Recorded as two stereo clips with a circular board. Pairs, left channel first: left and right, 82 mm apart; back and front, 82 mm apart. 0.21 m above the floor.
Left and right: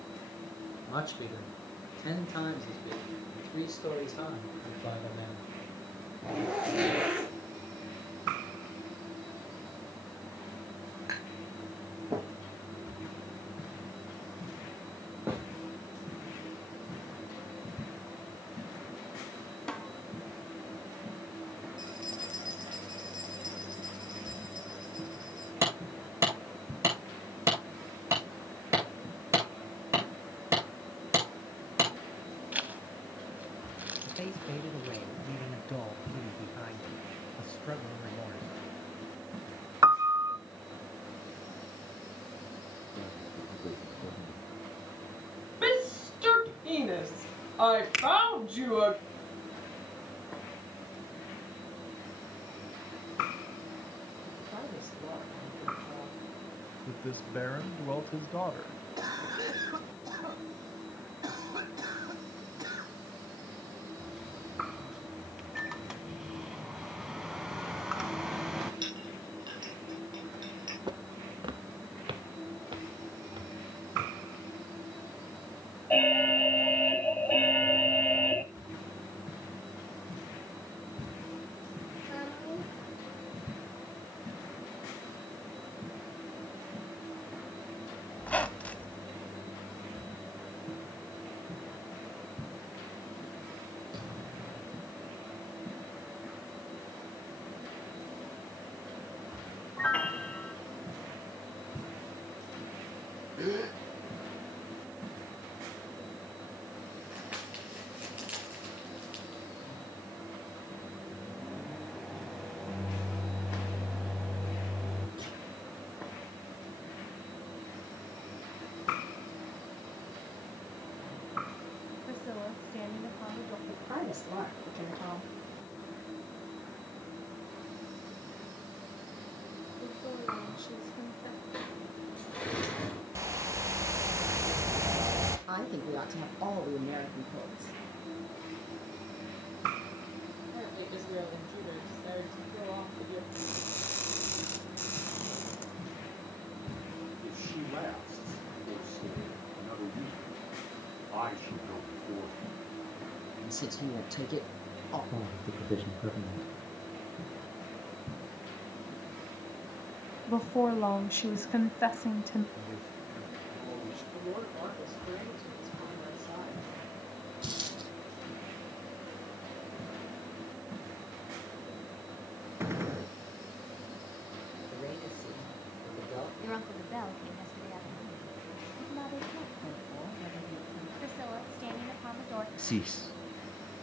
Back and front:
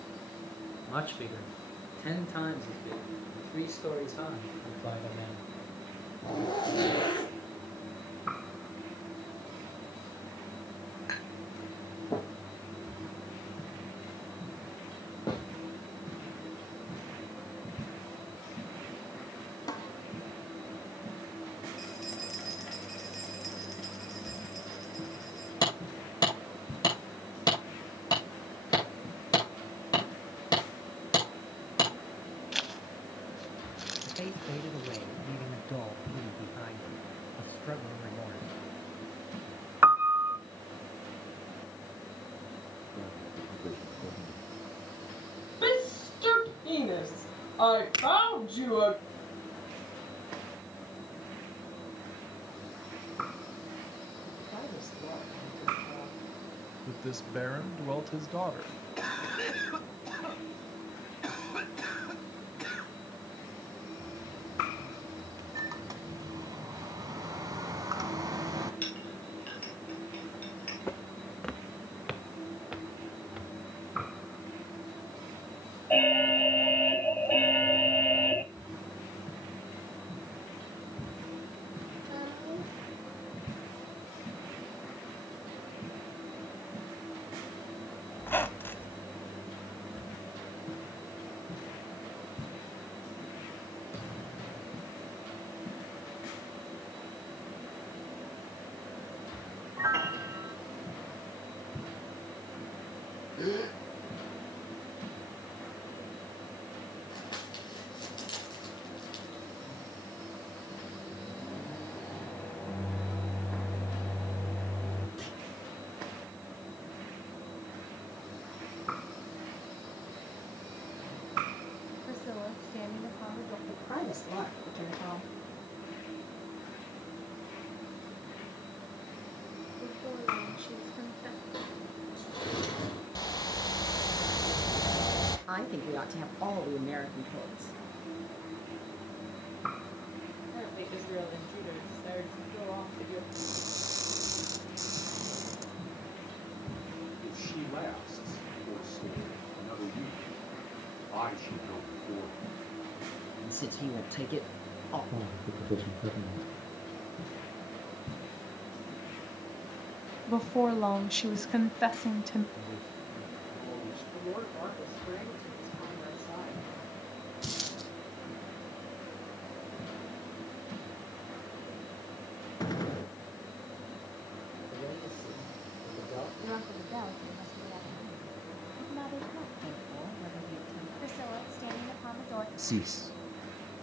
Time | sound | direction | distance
0.9 | a man speaking | 115° left | 3 m
6.2 | a zipper | 165° right | 3.5 m
11.1 | tapping | 135° right | 4.5 m
15.3 | a snare drum | 150° right | 5 m
19.7 | a snare drum | 170° left | 1.2 m
21.8 | keys jangling | 90° right | 3.5 m
25.6 | hammering | 145° right | 9.5 m
32.5 | a zipper | 85° right | 0.8 m
34.0 | a man speaking | 145° left | 1.0 m
39.8 | a piano | 60° right | 1.1 m
43.0 | a man speaking | 115° left | 3 m
45.6 | a shout | 165° right | 4.5 m
47.9 | a finger snap | 5° right | 3 m
54.2 | a woman speaking | 150° right | 8 m
56.9 | a man speaking | 80° left | 1.0 m
59.0 | a cough | 100° right | 2 m
64.0 | a microwave | 10° right | 1.5 m
68.8 | a clink | 110° right | 6 m
70.9 | footsteps | 120° right | 0.7 m
75.9 | an alarm | 135° left | 0.9 m
82.0 | a child speaking | 25° left | 3 m
88.2 | a squeak | 145° left | 0.7 m
93.9 | a thud | 120° right | 7.5 m
99.8 | a piano | 25° left | 1.0 m
103.4 | a gasp | 150° right | 6 m
107.1 | crumpling | 160° right | 5.5 m
110.7 | a microwave | 170° left | 1.3 m
115.2 | a clunk | 95° right | 8.5 m
122.1 | a woman speaking | 140° left | 1.1 m
123.7 | a woman speaking | 140° right | 8 m
129.8 | a woman speaking | 75° left | 2.5 m
131.5 | a sliding door | 165° left | 4 m
133.2 | a whoosh | 145° right | 1.1 m
135.5 | a woman speaking | 80° right | 2.5 m
140.5 | a woman speaking | 120° right | 4.5 m
143.3 | crushing | 30° left | 1.6 m
147.2 | a man speaking | 145° right | 9.5 m
153.4 | a man speaking | 115° left | 2 m
155.1 | a man speaking | 15° left | 2 m
160.3 | a woman speaking | 100° left | 1.0 m
162.6 | a man speaking | 175° right | 4 m
164.1 | a woman speaking | 120° right | 8 m
167.4 | a dropped coin | 90° right | 3.5 m
172.6 | a gunshot | 145° right | 1.2 m
174.7 | a man speaking | 160° left | 5.5 m
176.4 | a woman speaking | 10° left | 1.8 m
178.8 | a woman speaking | 85° left | 1.6 m
181.0 | a woman speaking | 150° right | 2.0 m
182.6 | a man speaking | 20° left | 1.5 m